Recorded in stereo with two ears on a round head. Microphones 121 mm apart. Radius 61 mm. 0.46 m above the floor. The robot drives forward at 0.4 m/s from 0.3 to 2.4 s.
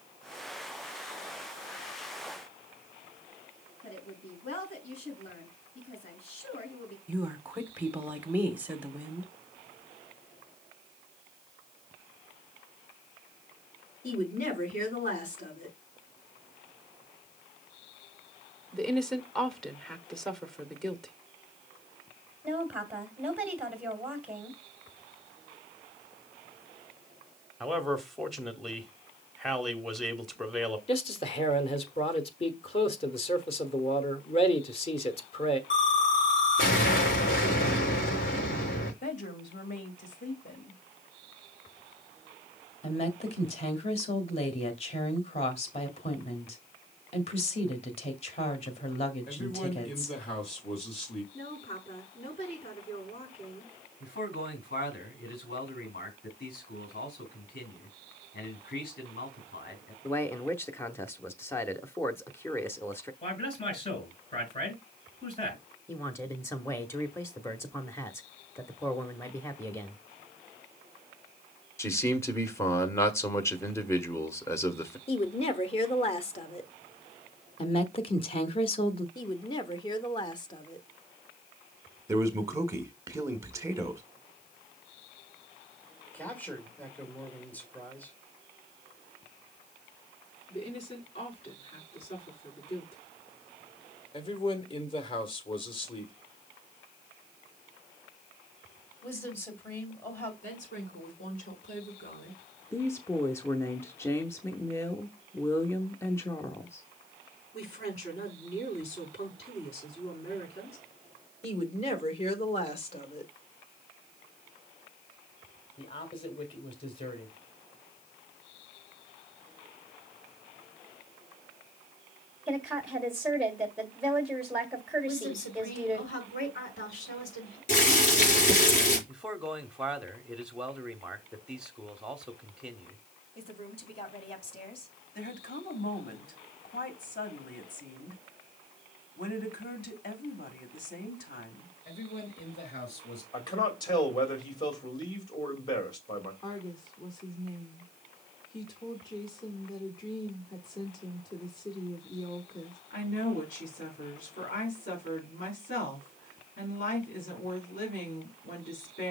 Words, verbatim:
But it would be well that you should learn, because I'm sure you will be... You are quick people like me, said the wind. He would never hear the last of it. The innocent often have to suffer for the guilty. No, Papa. Nobody thought of your walking. However, fortunately, Hallie was able to prevail. Just as the heron has brought its beak close to the surface of the water, ready to seize its prey. Bedrooms were made to sleep in. I met the cantankerous old lady at Charing Cross by appointment, and proceeded to take charge of her luggage Everyone and tickets. Everyone in the house was asleep. No, Papa. Nobody thought of your walking. Before going farther, it is well to remark that these schools also continued and increased and multiplied. The way in which the contest was decided affords a curious illustration. Why, bless my soul, cried Fred. Who's that? He wanted, in some way, to replace the birds upon the hats, that the poor woman might be happy again. She seemed to be fond not so much of individuals as of the... He would never hear the last of it. I met the cantankerous old... He would never hear the last of it. There was Mukoki peeling potatoes. Captured, echoed Morgan in surprise. The innocent often have to suffer for the guilty. Everyone in the house was asleep. Wisdom supreme, oh how bed sprinkle with one-shot clover guy. These boys were named James McNeill, William, and Charles. We French are not nearly so punctilious as you Americans. He would never hear the last of it. The opposite wicket was deserted. Kennicott had asserted that the villagers' lack of courtesy is due to... Oh, how great art thou showest in... Before going farther, it is well to remark that these schools also continued. Is the room to be got ready upstairs? There had come a moment, quite suddenly it seemed, when it occurred to everybody at the same time. Everyone in the house was... I cannot tell whether he felt relieved or embarrassed by my... Argus was his name. He told Jason that a dream had sent him to the city of Iolcus. I know what she suffers, for I suffered myself, and life isn't worth living when despair...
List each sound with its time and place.
3.8 s a woman speaking: 55° left (ahead or behind), 4.5 m
7.1 s a woman speaking: 15° right (ahead or behind), 1.2 m
14.0 s a woman speaking: 65° left (ahead or behind), 5 m
18.7 s a woman speaking: 5° left (ahead or behind), 1.1 m
22.4 s a woman speaking: 10° right (ahead or behind), 2 m
27.6 s a man speaking: centre (ahead or behind), 1.2 m
30.9 s a man speaking: 45° left (ahead or behind), 1.2 m
35.7 s an explosion: 70° left (ahead or behind), 5 m
39.0 s a woman speaking: 65° left (ahead or behind), 2.5 m
42.8 s a woman speaking: 50° left (ahead or behind), 1.7 m
49.3 s a man speaking: 50° left (ahead or behind), 2.5 m
51.3 s a woman speaking: 50° left (ahead or behind), 5 m
54.0 s a man speaking: 75° left (ahead or behind), 3.5 m
60.0 s a man speaking: 15° left (ahead or behind), 0.7 m
63.2 s a man speaking: 45° left (ahead or behind), 5.5 m
65.9 s a man speaking: 20° left (ahead or behind), 0.9 m
71.8 s a man speaking: 20° left (ahead or behind), 1.4 m
75.1 s a woman speaking: 45° left (ahead or behind), 1.1 m
77.6 s a woman speaking: 45° left (ahead or behind), 1.1 m
79.2 s a woman speaking: 35° left (ahead or behind), 0.9 m
82.1 s a man speaking: 20° right (ahead or behind), 1.5 m
86.1 s a man speaking: 15° left (ahead or behind), 2 m
90.5 s a woman speaking: 45° left (ahead or behind), 5 m
94.1 s a man speaking: 40° left (ahead or behind), 1.6 m
99.0 s a woman speaking: 20° left (ahead or behind), 2.5 m
100.4 s a woman speaking: 65° left (ahead or behind), 5.5 m
102.7 s a woman speaking: 20° left (ahead or behind), 0.7 m
107.5 s a woman speaking: 50° left (ahead or behind), 5 m
111.4 s a woman speaking: 50° left (ahead or behind), 1.8 m
115.8 s a man speaking: 40° left (ahead or behind), 2.0 m
122.5 s a woman speaking: centre (ahead or behind), 1.7 m
125.0 s a woman speaking: 65° left (ahead or behind), 5.5 m
127.7 s boiling: 65° left (ahead or behind), 5 m
129.1 s a man speaking: 5° right (ahead or behind), 1.0 m
133.3 s a woman speaking: 45° left (ahead or behind), 2.5 m
135.2 s a woman speaking: 70° left (ahead or behind), 2.5 m
141.8 s a man speaking: 60° left (ahead or behind), 5 m
143.3 s a man speaking: 35° left (ahead or behind), 2.5 m
146.4 s a woman speaking: 30° left (ahead or behind), 1.4 m
152.9 s a woman speaking: 70° left (ahead or behind), 4 m